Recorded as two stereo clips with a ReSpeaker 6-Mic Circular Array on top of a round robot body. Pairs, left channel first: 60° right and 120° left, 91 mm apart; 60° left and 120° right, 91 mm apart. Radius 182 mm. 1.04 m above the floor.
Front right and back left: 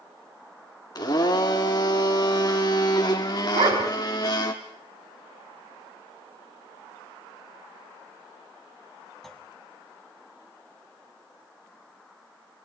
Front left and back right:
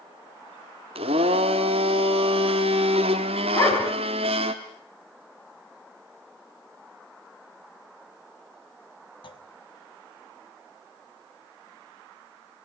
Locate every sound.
0.9 s a blender: 105° right, 0.7 m
3.5 s a dog barking: 120° left, 4 m
9.2 s a clunk: 25° left, 1.3 m